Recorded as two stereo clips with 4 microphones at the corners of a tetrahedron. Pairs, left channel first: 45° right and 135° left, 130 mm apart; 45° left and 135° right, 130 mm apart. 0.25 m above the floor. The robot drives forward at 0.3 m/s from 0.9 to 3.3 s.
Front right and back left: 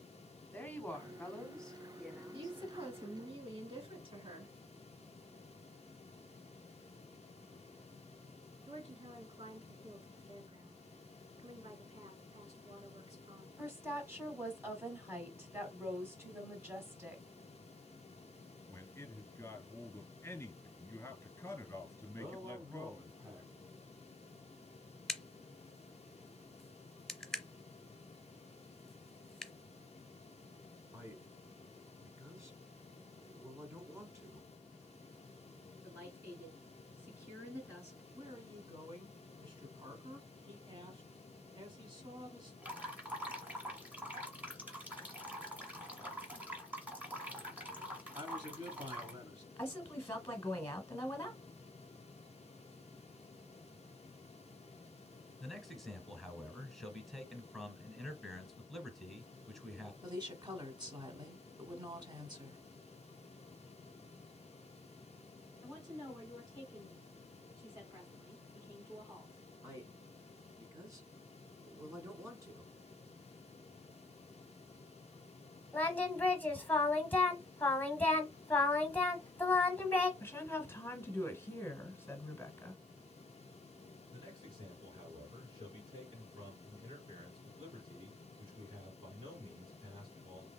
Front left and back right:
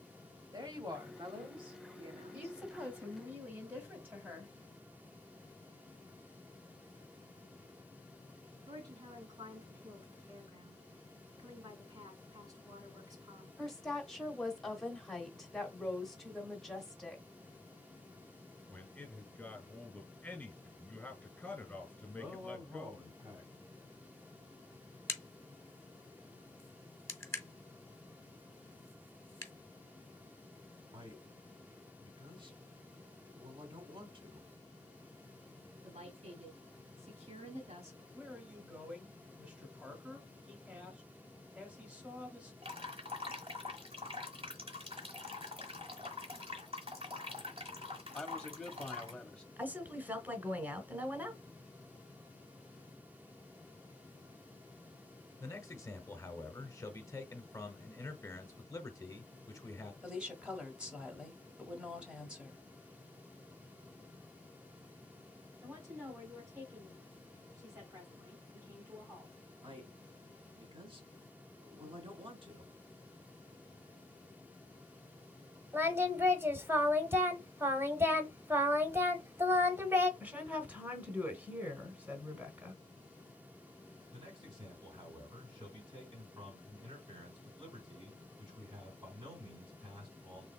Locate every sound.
0.5 s a woman speaking: 110° right, 1.1 m; by 2.6 s 140° right, 1.3 m
2.3 s a woman speaking: 145° left, 1.7 m; by 4.5 s 150° left, 1.9 m
8.7 s a woman speaking: 165° left, 3 m
13.6 s a woman speaking: 125° left, 1.1 m
18.7 s a man speaking: 15° right, 1.5 m
22.2 s a man speaking: straight behind, 1.3 m
25.1 s a crack: 35° left, 1.0 m
30.9 s a man speaking: 165° right, 1.3 m
35.8 s a woman speaking: 150° right, 2.5 m
38.1 s a man speaking: 145° left, 1.2 m
42.6 s dripping: 150° right, 1.4 m
48.1 s a man speaking: 125° left, 1.2 m
49.6 s a woman speaking: 75° right, 1.0 m
55.4 s a man speaking: 40° left, 1.0 m
60.0 s a woman speaking: 145° left, 1.3 m
65.6 s a woman speaking: 170° left, 1.8 m
69.6 s a man speaking: 170° right, 2.5 m
75.7 s singing: 95° right, 0.9 m
80.2 s a woman speaking: 75° right, 1.1 m
84.1 s a man speaking: 175° left, 3 m